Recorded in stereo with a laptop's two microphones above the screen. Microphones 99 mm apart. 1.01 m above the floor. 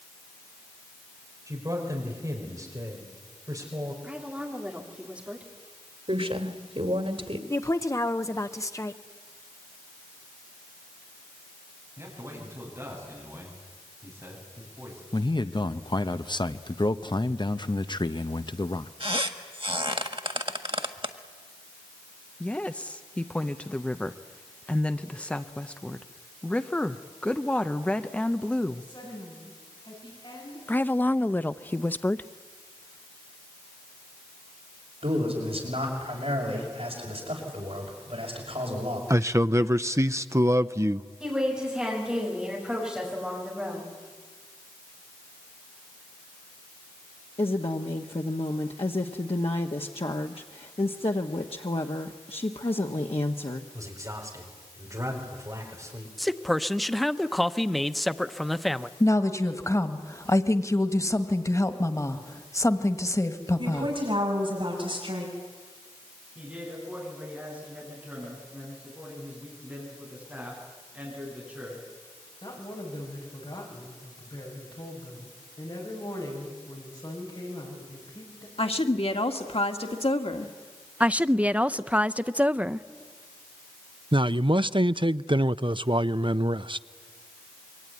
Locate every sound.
1.5 s a man speaking: 35° right (ahead or behind), 4.5 m
4.0 s a woman speaking: 15° right (ahead or behind), 3 m
6.1 s a woman speaking: 75° right (ahead or behind), 2.5 m
7.5 s a woman speaking: 30° left (ahead or behind), 0.9 m
12.0 s a man speaking: 25° right (ahead or behind), 7.5 m
15.1 s a man speaking: 50° left (ahead or behind), 0.6 m
19.0 s a squeak: 65° right (ahead or behind), 1.5 m
22.4 s a woman speaking: 10° left (ahead or behind), 0.6 m
28.8 s a woman speaking: 55° left (ahead or behind), 9.5 m
30.7 s a woman speaking: 20° left (ahead or behind), 0.7 m
35.0 s a man speaking: 80° right, 5.5 m
39.1 s a man speaking: 30° right (ahead or behind), 0.5 m
41.2 s a woman speaking: 5° right (ahead or behind), 6.5 m
47.4 s a woman speaking: 75° left (ahead or behind), 1.2 m
53.7 s a man speaking: 35° right (ahead or behind), 4.5 m
56.2 s a man speaking: centre (ahead or behind), 0.9 m
59.0 s a woman speaking: 30° left (ahead or behind), 1.6 m
63.6 s a woman speaking: 60° right (ahead or behind), 7 m
66.3 s a man speaking: 15° right (ahead or behind), 9.5 m
72.4 s a woman speaking: 50° left (ahead or behind), 6.5 m
78.6 s a woman speaking: 75° left (ahead or behind), 1.9 m
81.0 s a woman speaking: 15° right (ahead or behind), 0.6 m
84.1 s a man speaking: 55° right (ahead or behind), 0.5 m